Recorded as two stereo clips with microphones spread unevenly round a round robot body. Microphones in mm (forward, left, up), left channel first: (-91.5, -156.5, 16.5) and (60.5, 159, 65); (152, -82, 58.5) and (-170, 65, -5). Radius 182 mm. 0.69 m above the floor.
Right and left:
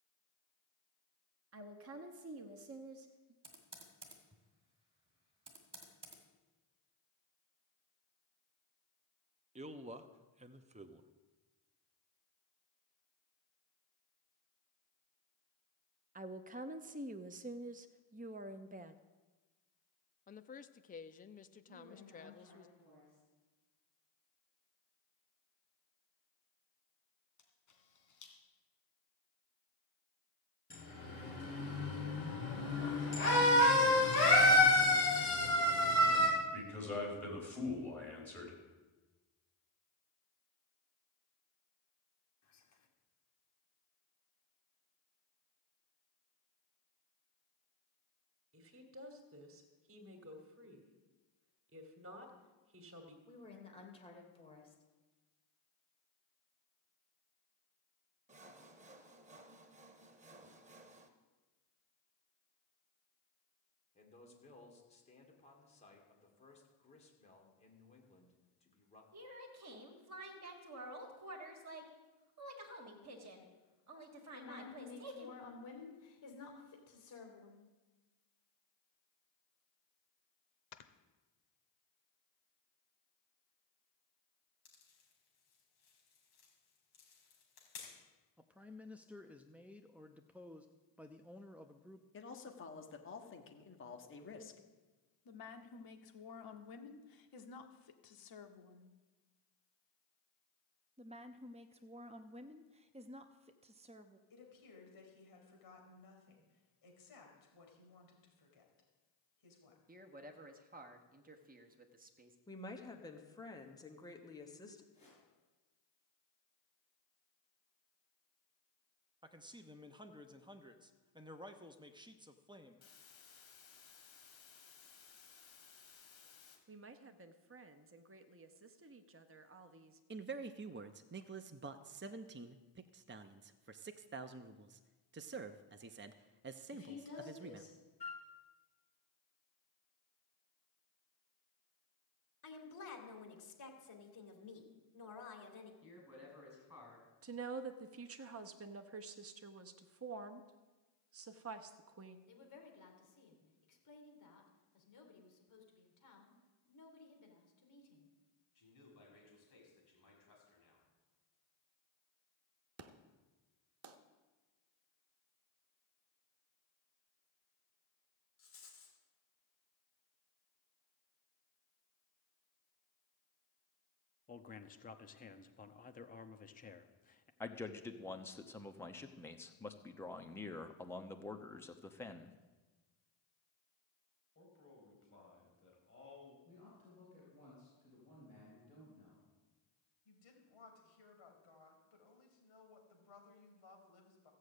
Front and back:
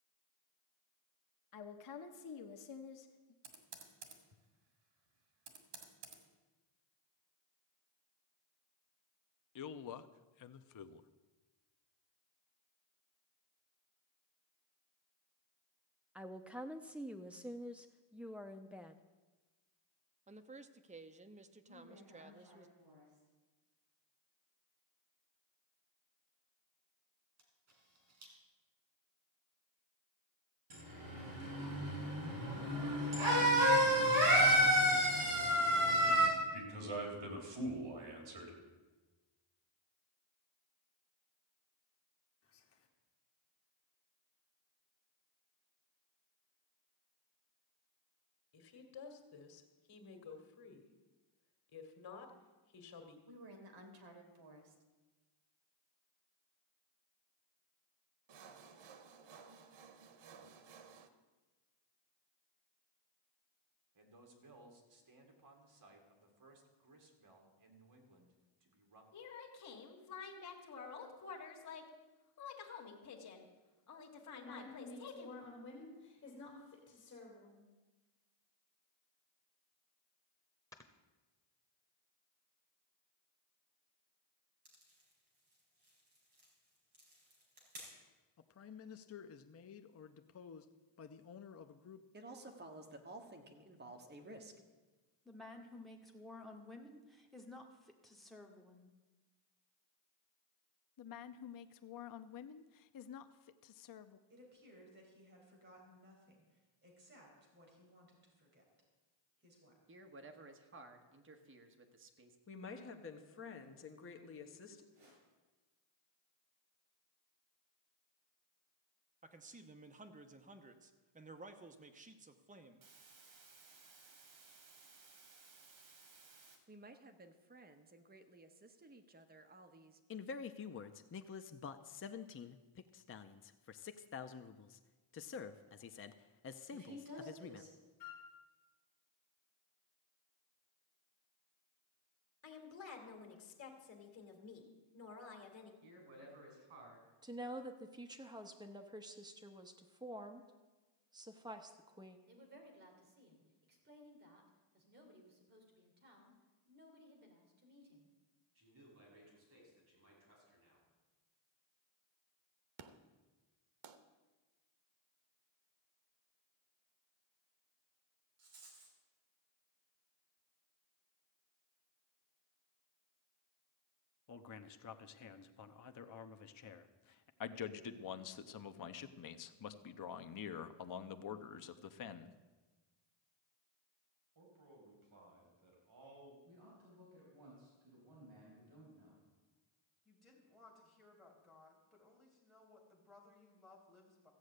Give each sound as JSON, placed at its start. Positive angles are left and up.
{"t": 1.5, "sound": "a woman speaking", "azimuth_deg": 15, "distance_m": 0.9}
{"t": 3.4, "sound": "typing on a keyboard", "azimuth_deg": 140, "distance_m": 2.0}
{"t": 9.6, "sound": "a man speaking", "azimuth_deg": -5, "distance_m": 0.6}
{"t": 16.1, "sound": "a woman speaking", "azimuth_deg": 110, "distance_m": 0.5}
{"t": 20.3, "sound": "a woman speaking", "azimuth_deg": -160, "distance_m": 0.6}
{"t": 21.7, "sound": "a woman speaking", "azimuth_deg": -175, "distance_m": 7.0}
{"t": 27.4, "sound": "a camera shutter", "azimuth_deg": -155, "distance_m": 3.0}
{"t": 30.7, "sound": "a siren", "azimuth_deg": 180, "distance_m": 8.0}
{"t": 36.4, "sound": "a man speaking", "azimuth_deg": 160, "distance_m": 3.5}
{"t": 42.4, "sound": "whispering", "azimuth_deg": -80, "distance_m": 2.0}
{"t": 48.5, "sound": "a woman speaking", "azimuth_deg": 10, "distance_m": 1.9}
{"t": 53.3, "sound": "a woman speaking", "azimuth_deg": 170, "distance_m": 2.5}
{"t": 58.3, "sound": "sawing", "azimuth_deg": 135, "distance_m": 0.9}
{"t": 64.0, "sound": "a man speaking", "azimuth_deg": 175, "distance_m": 2.5}
{"t": 69.1, "sound": "a woman speaking", "azimuth_deg": 20, "distance_m": 1.6}
{"t": 74.3, "sound": "a woman speaking", "azimuth_deg": -85, "distance_m": 3.0}
{"t": 80.7, "sound": "snoring", "azimuth_deg": -105, "distance_m": 0.9}
{"t": 84.7, "sound": "a pop", "azimuth_deg": -140, "distance_m": 4.5}
{"t": 88.4, "sound": "a man speaking", "azimuth_deg": -35, "distance_m": 0.6}
{"t": 92.1, "sound": "a man speaking", "azimuth_deg": -155, "distance_m": 1.5}
{"t": 95.2, "sound": "a woman speaking", "azimuth_deg": -120, "distance_m": 1.6}
{"t": 101.0, "sound": "a woman speaking", "azimuth_deg": -10, "distance_m": 0.6}
{"t": 104.3, "sound": "a woman speaking", "azimuth_deg": -145, "distance_m": 3.5}
{"t": 109.9, "sound": "a man speaking", "azimuth_deg": 130, "distance_m": 1.2}
{"t": 112.5, "sound": "a woman speaking", "azimuth_deg": -60, "distance_m": 1.2}
{"t": 114.9, "sound": "a whoosh", "azimuth_deg": 170, "distance_m": 7.5}
{"t": 119.2, "sound": "a man speaking", "azimuth_deg": 145, "distance_m": 0.8}
{"t": 122.8, "sound": "a hiss", "azimuth_deg": -170, "distance_m": 2.5}
{"t": 126.7, "sound": "a woman speaking", "azimuth_deg": 115, "distance_m": 0.9}
{"t": 130.1, "sound": "a man speaking", "azimuth_deg": 20, "distance_m": 0.5}
{"t": 136.7, "sound": "a woman speaking", "azimuth_deg": -170, "distance_m": 5.5}
{"t": 138.0, "sound": "a flute", "azimuth_deg": -50, "distance_m": 1.9}
{"t": 142.4, "sound": "a woman speaking", "azimuth_deg": -80, "distance_m": 2.5}
{"t": 145.8, "sound": "a man speaking", "azimuth_deg": 150, "distance_m": 6.5}
{"t": 147.2, "sound": "a woman speaking", "azimuth_deg": 100, "distance_m": 0.9}
{"t": 152.3, "sound": "a woman speaking", "azimuth_deg": -145, "distance_m": 3.0}
{"t": 158.6, "sound": "a man speaking", "azimuth_deg": -155, "distance_m": 6.0}
{"t": 162.8, "sound": "an explosion", "azimuth_deg": 115, "distance_m": 0.9}
{"t": 168.4, "sound": "a rattle", "azimuth_deg": -165, "distance_m": 3.0}
{"t": 174.3, "sound": "a man speaking", "azimuth_deg": -65, "distance_m": 0.9}
{"t": 177.4, "sound": "a man speaking", "azimuth_deg": -45, "distance_m": 0.8}
{"t": 184.3, "sound": "a man speaking", "azimuth_deg": -170, "distance_m": 5.0}
{"t": 186.4, "sound": "a man speaking", "azimuth_deg": 175, "distance_m": 4.5}
{"t": 190.1, "sound": "a woman speaking", "azimuth_deg": -115, "distance_m": 3.5}